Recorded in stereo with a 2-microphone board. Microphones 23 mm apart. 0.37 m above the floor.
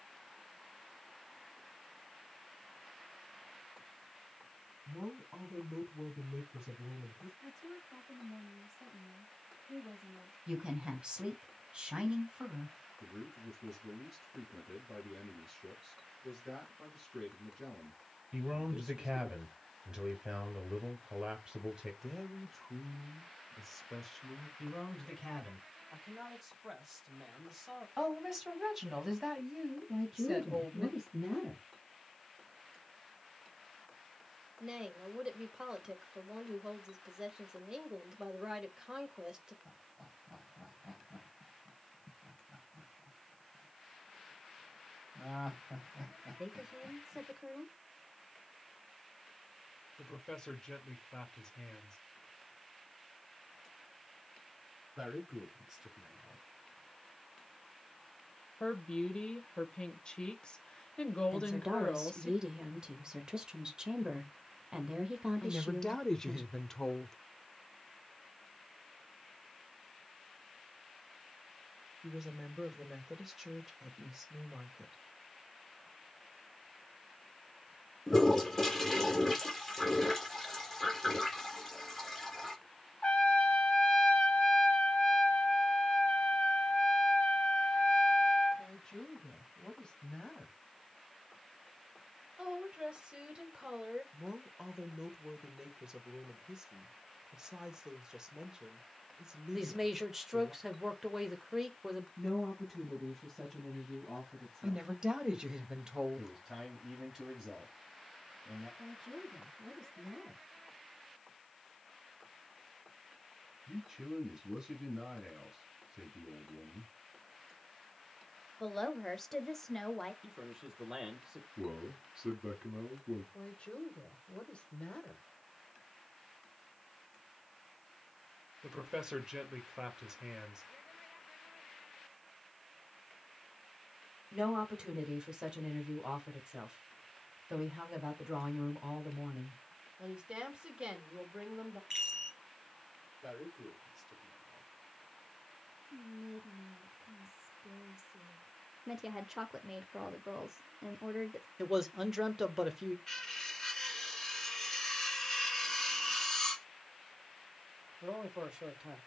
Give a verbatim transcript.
No other noteworthy makers of Roman history? At two o'clock in the morning, you sent me. He wasn't it. You can have sleek, shining fur. The route which was the least frequented by the enemy's ships was that by the Strait of Magellan. He roamed the cabin until he found a little collapsible tick. Very true, especially. He roamed the cabin. I cannot express to man the sorrow. Oh, Mister Reginald, is that you? Why, Julia, said Oldman. What is the matter? Nay, nor would it be politic for one who holds his possessions in England by the right of conquest to... Think of him, said the colonel. The professor gently clapped his hands. Very good, Mister Mayor. Her beauty, her pink cheeks, and golden and Sir curls. Doris leading him to Sir Tristram's chamber, and there he found I his shield. I never doubted you had been told. He was a member of the Methodist Church at East Newmarket. Suit and collar. No other noteworthy makers of Roman history, besides those just mentioned, is These measured strokes have worked away the creek where the... No opportunity for such an interview offered itself. I never doubted you had been told. It was time even to exult. And that... Oh, Julia, what is the matter? You chewing is worse than night owls, said the old woman. Below her stood the Snow White. He furnishes the land. Said... Well, said Bechamel. Well... Why, Julia, what is the matter? The professor gently clapped his hands. No opportunity for such an interview offered itself, though he hung about the drawing room all the morning. When he stamps again, we'll bring them back. Very good, Mister Mayor. Midnight conspiracy. Metya had chocolate made for all the girls and ordered that it was undreamt of but a few. But only for a short time.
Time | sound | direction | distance
4.9 | a woman speaking | 25° right (ahead or behind) | 3.5 m
7.4 | a woman speaking | 10° left (ahead or behind) | 5 m
10.5 | a woman speaking | 45° right (ahead or behind) | 2.5 m
13.0 | a man speaking | 15° right (ahead or behind) | 5.5 m
18.3 | a man speaking | 35° right (ahead or behind) | 2.5 m
22.0 | a man speaking | 5° left (ahead or behind) | 1.5 m
24.6 | a man speaking | 25° left (ahead or behind) | 3 m
25.9 | a man speaking | 5° right (ahead or behind) | 2.5 m
28.0 | a woman speaking | 15° right (ahead or behind) | 2 m
29.9 | a woman speaking | centre (ahead or behind) | 4 m
34.6 | a woman speaking | 30° right (ahead or behind) | 1.6 m
39.6 | laughter | centre (ahead or behind) | 2.5 m
46.4 | a woman speaking | 15° right (ahead or behind) | 1.2 m
50.0 | a man speaking | 15° left (ahead or behind) | 1.7 m
55.0 | a man speaking | 20° right (ahead or behind) | 4.5 m
58.6 | a woman speaking | 40° left (ahead or behind) | 1.3 m
61.3 | a woman speaking | 35° right (ahead or behind) | 1.4 m
65.4 | a woman speaking | 20° left (ahead or behind) | 0.9 m
72.0 | a woman speaking | 15° right (ahead or behind) | 1.3 m
78.1 | a toilet flushing | 15° left (ahead or behind) | 4 m
83.0 | a trumpet | 45° left (ahead or behind) | 1.5 m
88.6 | a woman speaking | 35° left (ahead or behind) | 2.5 m
92.4 | a woman speaking | 45° right (ahead or behind) | 1.9 m
94.1 | a woman speaking | 30° right (ahead or behind) | 1.4 m
99.5 | a man speaking | 15° right (ahead or behind) | 1.3 m
102.2 | a woman speaking | 10° left (ahead or behind) | 5 m
104.6 | a woman speaking | 30° right (ahead or behind) | 1.5 m
106.2 | a man speaking | 15° right (ahead or behind) | 2.5 m
108.8 | a woman speaking | 20° right (ahead or behind) | 4.5 m
113.7 | a man speaking | 15° right (ahead or behind) | 4.5 m
118.6 | a woman speaking | 15° left (ahead or behind) | 0.9 m
120.2 | a man speaking | 25° right (ahead or behind) | 1.1 m
121.6 | a man speaking | 25° right (ahead or behind) | 2.5 m
123.3 | a woman speaking | 55° left (ahead or behind) | 1.9 m
128.6 | a man speaking | 25° right (ahead or behind) | 1.7 m
134.3 | a woman speaking | 35° right (ahead or behind) | 2 m
140.0 | a woman speaking | 45° right (ahead or behind) | 1.7 m
141.9 | a chime | 25° right (ahead or behind) | 4.5 m
143.2 | a man speaking | 5° left (ahead or behind) | 4.5 m
145.9 | whispering | 20° right (ahead or behind) | 0.9 m
148.9 | a woman speaking | 15° right (ahead or behind) | 0.9 m
151.6 | a man speaking | 20° right (ahead or behind) | 0.8 m
153.1 | cutlery clinking | 20° left (ahead or behind) | 3 m
158.0 | a man speaking | 40° right (ahead or behind) | 1.5 m